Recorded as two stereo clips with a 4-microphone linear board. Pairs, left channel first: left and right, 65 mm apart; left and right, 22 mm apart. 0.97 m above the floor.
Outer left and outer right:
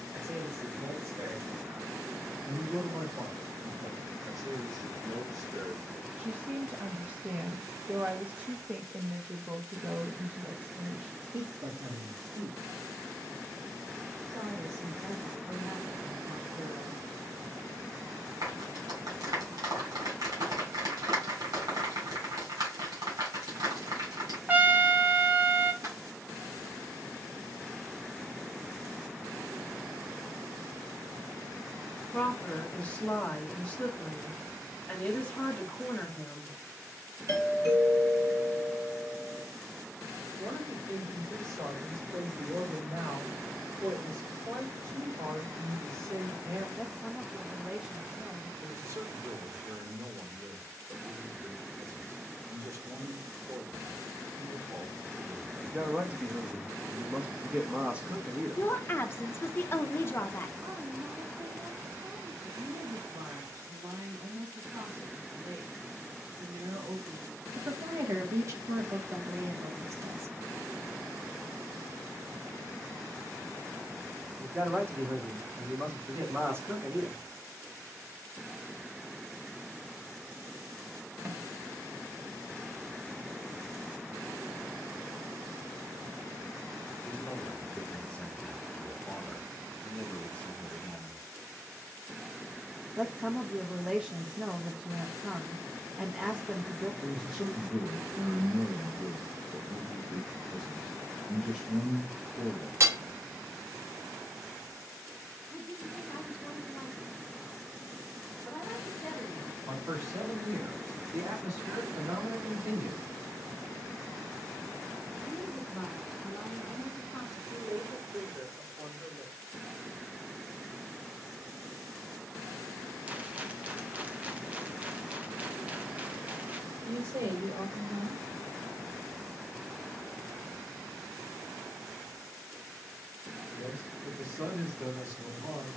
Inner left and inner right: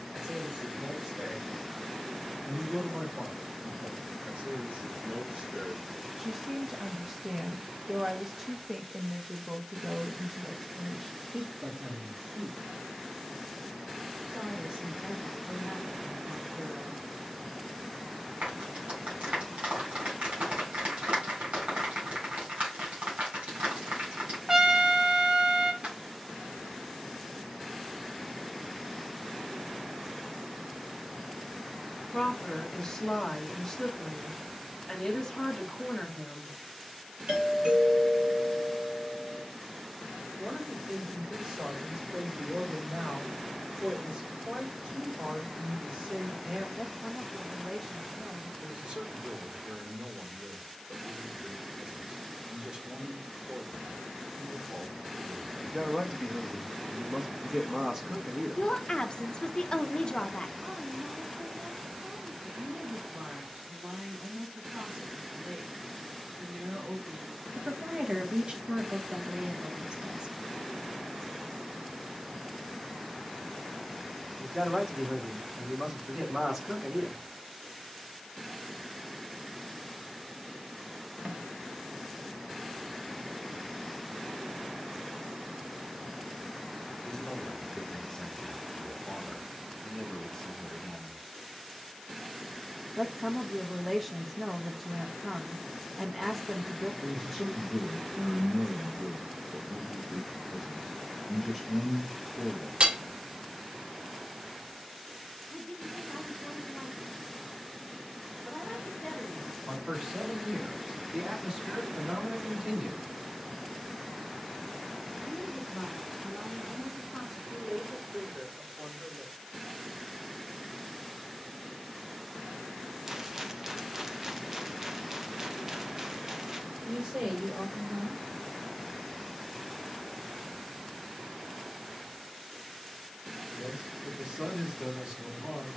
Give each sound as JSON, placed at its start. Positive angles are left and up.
{"t": 0.1, "sound": "a man speaking", "side_deg": -50, "distance_m": 2.5}
{"t": 2.5, "sound": "a man speaking", "side_deg": -55, "distance_m": 3.0}
{"t": 4.2, "sound": "a man speaking", "side_deg": -80, "distance_m": 3.5}
{"t": 6.2, "sound": "a woman speaking", "side_deg": -25, "distance_m": 0.5}
{"t": 11.2, "sound": "a man speaking", "side_deg": -55, "distance_m": 1.5}
{"t": 14.3, "sound": "a woman speaking", "side_deg": -45, "distance_m": 2.0}
{"t": 18.4, "sound": "a clap", "side_deg": -80, "distance_m": 3.5}
{"t": 24.5, "sound": "a trumpet", "side_deg": -30, "distance_m": 0.6}
{"t": 25.8, "sound": "keys jangling", "side_deg": -60, "distance_m": 1.6}
{"t": 32.1, "sound": "a woman speaking", "side_deg": 20, "distance_m": 1.1}
{"t": 37.3, "sound": "a doorbell", "side_deg": -60, "distance_m": 2.5}
{"t": 40.4, "sound": "a woman speaking", "side_deg": -45, "distance_m": 2.5}
{"t": 46.8, "sound": "a woman speaking", "side_deg": -15, "distance_m": 0.6}
{"t": 48.6, "sound": "a man speaking", "side_deg": -45, "distance_m": 1.3}
{"t": 55.6, "sound": "a man speaking", "side_deg": -20, "distance_m": 0.7}
{"t": 58.6, "sound": "a woman speaking", "side_deg": 40, "distance_m": 0.6}
{"t": 60.6, "sound": "a woman speaking", "side_deg": -45, "distance_m": 2.5}
{"t": 62.4, "sound": "a woman speaking", "side_deg": -55, "distance_m": 3.0}
{"t": 67.5, "sound": "a woman speaking", "side_deg": -50, "distance_m": 1.0}
{"t": 74.4, "sound": "a man speaking", "side_deg": -40, "distance_m": 1.5}
{"t": 81.2, "sound": "a snare drum", "side_deg": -50, "distance_m": 0.9}
{"t": 87.0, "sound": "a man speaking", "side_deg": 15, "distance_m": 0.9}
{"t": 93.0, "sound": "a woman speaking", "side_deg": -10, "distance_m": 0.5}
{"t": 97.0, "sound": "a man speaking", "side_deg": -10, "distance_m": 1.1}
{"t": 102.8, "sound": "hammering", "side_deg": -45, "distance_m": 0.5}
{"t": 105.5, "sound": "a woman speaking", "side_deg": 15, "distance_m": 1.2}
{"t": 109.7, "sound": "a man speaking", "side_deg": -55, "distance_m": 2.5}
{"t": 115.1, "sound": "a woman speaking", "side_deg": 5, "distance_m": 1.7}
{"t": 117.5, "sound": "a woman speaking", "side_deg": -30, "distance_m": 2.0}
{"t": 123.1, "sound": "a rattle", "side_deg": -25, "distance_m": 0.6}
{"t": 126.8, "sound": "a woman speaking", "side_deg": -45, "distance_m": 3.0}
{"t": 133.5, "sound": "a man speaking", "side_deg": -45, "distance_m": 2.5}